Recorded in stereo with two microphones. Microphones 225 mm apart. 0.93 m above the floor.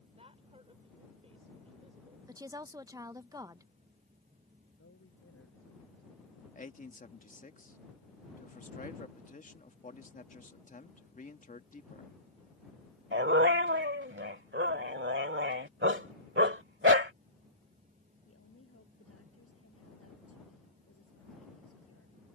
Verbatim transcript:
That part of your face is invisible. But she is also a child of God. eighteen seventy-six. To frustrate repetition of body snatchers' attempt, reinterred deeper.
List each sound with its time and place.
0.2 s a woman speaking: 25° right (ahead or behind)
2.3 s a woman speaking: 15° right (ahead or behind)
4.8 s a man speaking: 80° left
6.5 s a man speaking: 35° left (ahead or behind)
13.1 s a dog barking: 60° right (ahead or behind)
18.2 s a woman speaking: 90° left